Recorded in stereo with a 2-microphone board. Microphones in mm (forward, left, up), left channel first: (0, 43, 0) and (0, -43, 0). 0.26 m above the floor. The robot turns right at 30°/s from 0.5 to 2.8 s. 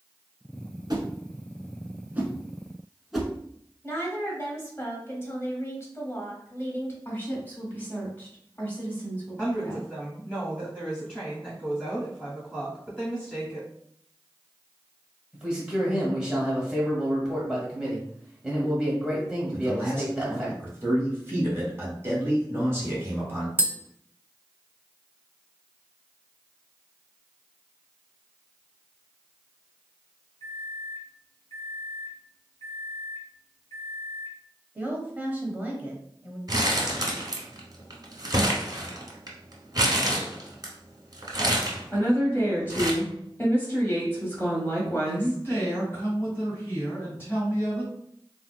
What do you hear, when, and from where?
0.9 s a whoosh: 55° right (ahead or behind), 0.8 m; by 3.3 s centre (ahead or behind), 0.8 m
3.8 s a woman speaking: 30° left (ahead or behind), 1.1 m
7.0 s a woman speaking: 20° left (ahead or behind), 1.5 m
9.4 s a woman speaking: 10° left (ahead or behind), 2.0 m
15.3 s a man speaking: 10° right (ahead or behind), 1.2 m
19.5 s a man speaking: 25° right (ahead or behind), 1.6 m
23.6 s tapping: 20° right (ahead or behind), 0.7 m
30.4 s a microwave: 35° left (ahead or behind), 1.3 m
34.8 s a woman speaking: 20° right (ahead or behind), 0.9 m
36.5 s crumpling: 50° right (ahead or behind), 1.1 m
41.9 s a woman speaking: 25° left (ahead or behind), 1.4 m
45.0 s a man speaking: 25° left (ahead or behind), 1.9 m